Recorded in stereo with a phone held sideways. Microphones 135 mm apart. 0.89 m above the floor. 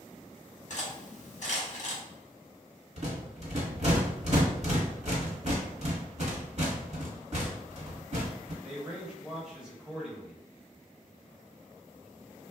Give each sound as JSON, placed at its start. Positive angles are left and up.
{"t": 0.7, "sound": "cutlery clinking", "side_deg": 55, "distance_m": 0.8}
{"t": 3.0, "sound": "a rattle", "side_deg": -55, "distance_m": 1.4}
{"t": 8.6, "sound": "a man speaking", "side_deg": -5, "distance_m": 1.1}